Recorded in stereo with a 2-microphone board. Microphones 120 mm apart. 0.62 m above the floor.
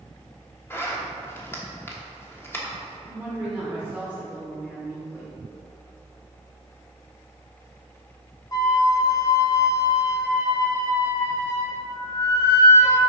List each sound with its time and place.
0.7 s a zipper: 20° left (ahead or behind), 1.1 m
3.1 s a woman speaking: 10° right (ahead or behind), 1.7 m
8.5 s a flute: 30° left (ahead or behind), 0.9 m